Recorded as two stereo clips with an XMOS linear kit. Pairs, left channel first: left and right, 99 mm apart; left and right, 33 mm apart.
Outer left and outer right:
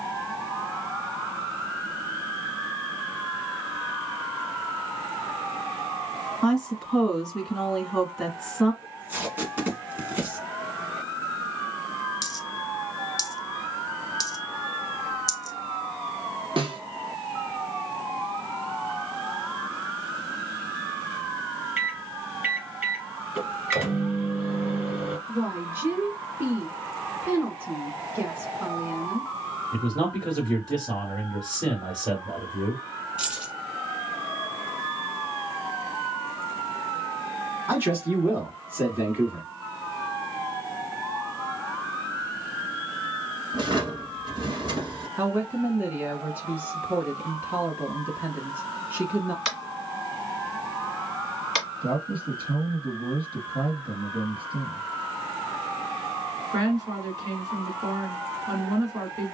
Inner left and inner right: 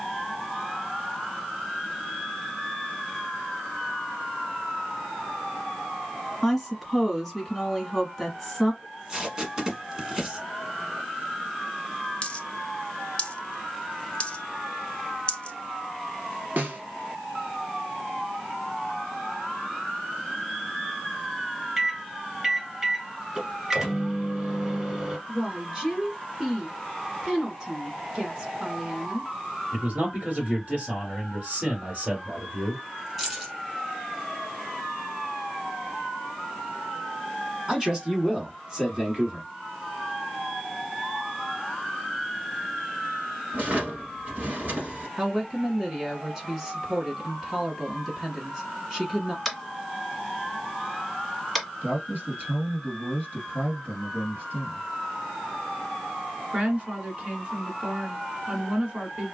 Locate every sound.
6.4 s a woman speaking: centre (ahead or behind), 1.5 m
8.8 s tape being pulled: 20° right (ahead or behind), 1.0 m
12.2 s a dropped coin: 35° left (ahead or behind), 0.7 m
16.6 s a snare drum: 60° right (ahead or behind), 1.0 m
21.8 s a microwave: 15° right (ahead or behind), 1.5 m
25.3 s a woman speaking: 20° right (ahead or behind), 1.3 m
29.7 s a man speaking: 35° right (ahead or behind), 2 m
33.2 s keys jangling: 10° right (ahead or behind), 1.3 m
37.7 s a man speaking: 20° right (ahead or behind), 1.4 m
43.5 s a drawer: 50° right (ahead or behind), 1.6 m
45.2 s a woman speaking: 20° right (ahead or behind), 1.3 m
49.5 s tapping: centre (ahead or behind), 1.8 m
51.8 s a man speaking: 60° right (ahead or behind), 2 m
56.5 s a woman speaking: 40° right (ahead or behind), 1.8 m